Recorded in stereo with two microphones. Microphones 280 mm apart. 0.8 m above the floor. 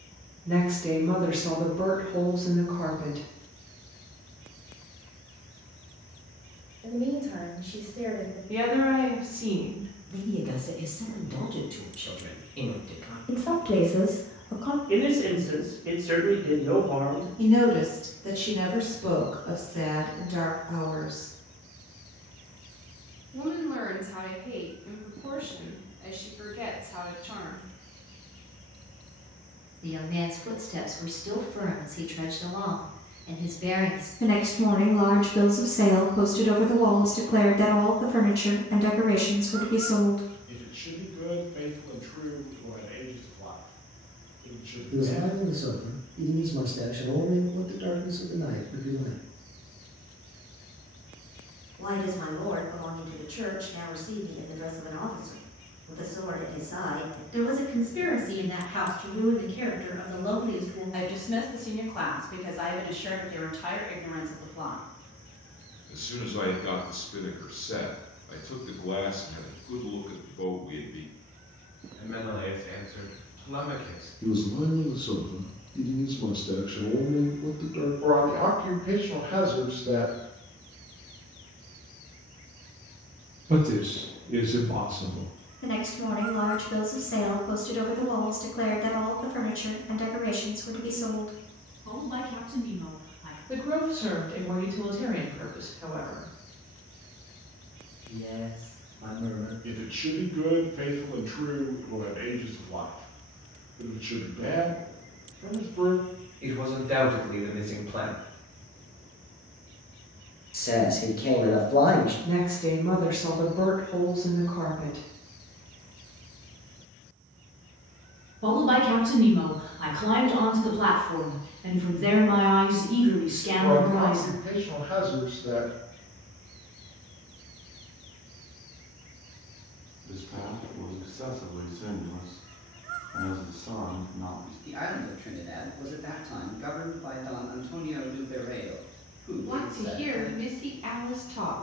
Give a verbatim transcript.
Next day Mother saw the burnt holes in the carpet. In the meantime, she stared into the... The other I have seen. Lady Augusta is so indulgent to her children, interrupted Con. In some places, a con... In this instance, it certainly did no harm. He noticed that she never spoke of sad and dark hours. Woman learns how to hate in proportion as she forgets how to charm. The young man's footsteps were still firm as he trudged along, and his bearings... The next morning, large bills of sale posted over the walls declared that all the furniture and decorations were to be sold. If it should be good, faithful, and true, it will have ages to fly. If it should be... He was lying on the sofa, eating his mustache and wondering what the darkness of the night would be like. Why does my lord, belonging to the church, now receive me in the dress of an officer, with a sword at his side? There was a conspiracy in that house to ruin the character of the loveliest woman. I've dismissed the senior class because I have been assured of their entire ignorance of the plot. As soon as I had got the spinnaker set, I took the glass and had a good look at the boat we had beaten. And Menelaus answered, Telemachus. He was lying on the sofa, eating his mustache and wondering what the dark... Or are the occupational hazards that... But this is impossible. The next morning, large bills of sale posted over the walls declared that all the furniture and decorations were to be sold. Owned by Captain Nemo. I... The grove served a more utilitarian purpose, however. Yes, I murmured. If it should be good, faithful, and true, it will have ages of life. But if it should be bad, from its birth... It was undoubtedly the missing plant. Says he came in a flying... Next day, Mother saw the burnt holes in the carpet. Followed by Captain Nemo, I climbed onto the platform, and from there my eyes eagerly scanned the horizon. Occupational hazards that... This path was excessively sinuous, and as the sun could not be... The island of Trinidad was at that time governed by Don Antonio de Berreo, who... Want to hear Missy Alice talk.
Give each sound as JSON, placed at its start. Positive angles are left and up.
{"t": 0.5, "sound": "a woman speaking", "side_deg": -25, "distance_m": 1.5}
{"t": 6.8, "sound": "a woman speaking", "side_deg": -35, "distance_m": 1.0}
{"t": 8.5, "sound": "a woman speaking", "side_deg": -5, "distance_m": 0.9}
{"t": 10.1, "sound": "a woman speaking", "side_deg": 5, "distance_m": 0.9}
{"t": 13.3, "sound": "a woman speaking", "side_deg": 0, "distance_m": 0.8}
{"t": 14.9, "sound": "a man speaking", "side_deg": -10, "distance_m": 1.1}
{"t": 17.4, "sound": "a woman speaking", "side_deg": -55, "distance_m": 1.5}
{"t": 23.3, "sound": "a woman speaking", "side_deg": -5, "distance_m": 0.7}
{"t": 29.8, "sound": "a woman speaking", "side_deg": -35, "distance_m": 1.0}
{"t": 34.2, "sound": "a woman speaking", "side_deg": 25, "distance_m": 0.8}
{"t": 40.5, "sound": "a man speaking", "side_deg": -50, "distance_m": 1.4}
{"t": 44.9, "sound": "a man speaking", "side_deg": -35, "distance_m": 0.8}
{"t": 51.8, "sound": "a woman speaking", "side_deg": -60, "distance_m": 1.4}
{"t": 57.3, "sound": "a woman speaking", "side_deg": 25, "distance_m": 0.9}
{"t": 60.9, "sound": "a woman speaking", "side_deg": 0, "distance_m": 0.9}
{"t": 65.9, "sound": "a man speaking", "side_deg": 50, "distance_m": 0.6}
{"t": 72.0, "sound": "a man speaking", "side_deg": -65, "distance_m": 1.4}
{"t": 74.2, "sound": "a man speaking", "side_deg": 15, "distance_m": 0.6}
{"t": 78.0, "sound": "a man speaking", "side_deg": -35, "distance_m": 1.0}
{"t": 83.5, "sound": "a man speaking", "side_deg": -30, "distance_m": 0.5}
{"t": 85.6, "sound": "a woman speaking", "side_deg": 45, "distance_m": 0.7}
{"t": 91.8, "sound": "a woman speaking", "side_deg": -55, "distance_m": 1.7}
{"t": 93.5, "sound": "a woman speaking", "side_deg": -10, "distance_m": 1.0}
{"t": 98.1, "sound": "a man speaking", "side_deg": -35, "distance_m": 0.8}
{"t": 99.6, "sound": "a man speaking", "side_deg": -50, "distance_m": 1.2}
{"t": 106.4, "sound": "a man speaking", "side_deg": -25, "distance_m": 1.2}
{"t": 110.5, "sound": "a man speaking", "side_deg": 35, "distance_m": 0.5}
{"t": 112.2, "sound": "a woman speaking", "side_deg": 15, "distance_m": 0.7}
{"t": 118.4, "sound": "a woman speaking", "side_deg": -45, "distance_m": 1.1}
{"t": 123.6, "sound": "a man speaking", "side_deg": -15, "distance_m": 1.3}
{"t": 130.1, "sound": "a man speaking", "side_deg": -20, "distance_m": 1.4}
{"t": 134.7, "sound": "a man speaking", "side_deg": 0, "distance_m": 1.3}
{"t": 139.5, "sound": "a woman speaking", "side_deg": -25, "distance_m": 0.8}